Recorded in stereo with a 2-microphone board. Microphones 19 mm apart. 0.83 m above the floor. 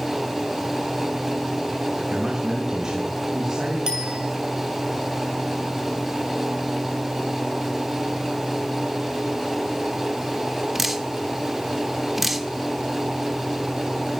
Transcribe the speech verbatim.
After much meditation, he decided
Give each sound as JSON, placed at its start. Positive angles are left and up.
{"t": 1.9, "sound": "a man speaking", "side_deg": -25, "distance_m": 5.5}
{"t": 3.9, "sound": "a bicycle bell", "side_deg": -55, "distance_m": 4.5}
{"t": 10.8, "sound": "dripping", "side_deg": -10, "distance_m": 1.4}